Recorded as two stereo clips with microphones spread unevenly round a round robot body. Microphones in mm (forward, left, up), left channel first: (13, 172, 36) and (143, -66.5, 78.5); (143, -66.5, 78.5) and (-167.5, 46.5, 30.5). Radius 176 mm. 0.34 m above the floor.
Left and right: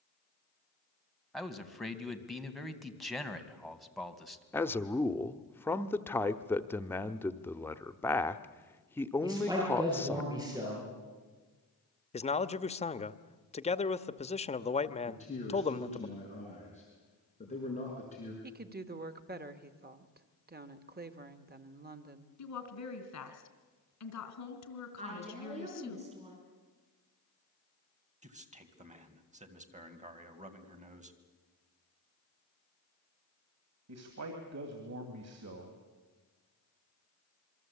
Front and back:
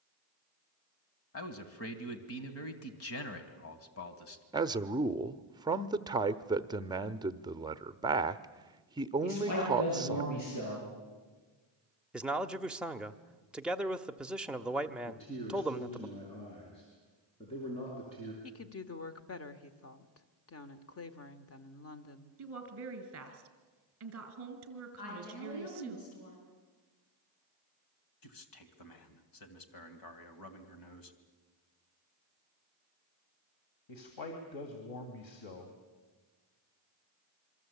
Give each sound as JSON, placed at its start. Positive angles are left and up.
{"t": 1.3, "sound": "a man speaking", "azimuth_deg": 30, "distance_m": 2.5}
{"t": 4.5, "sound": "a man speaking", "azimuth_deg": 155, "distance_m": 0.8}
{"t": 9.2, "sound": "a man speaking", "azimuth_deg": 15, "distance_m": 8.5}
{"t": 12.1, "sound": "a man speaking", "azimuth_deg": 85, "distance_m": 1.0}
{"t": 15.1, "sound": "a man speaking", "azimuth_deg": 55, "distance_m": 5.0}
{"t": 18.4, "sound": "a woman speaking", "azimuth_deg": -25, "distance_m": 1.4}
{"t": 22.4, "sound": "a woman speaking", "azimuth_deg": 115, "distance_m": 3.0}
{"t": 25.0, "sound": "a woman speaking", "azimuth_deg": 5, "distance_m": 6.0}
{"t": 28.2, "sound": "a man speaking", "azimuth_deg": 5, "distance_m": 2.5}
{"t": 33.9, "sound": "a man speaking", "azimuth_deg": -35, "distance_m": 2.5}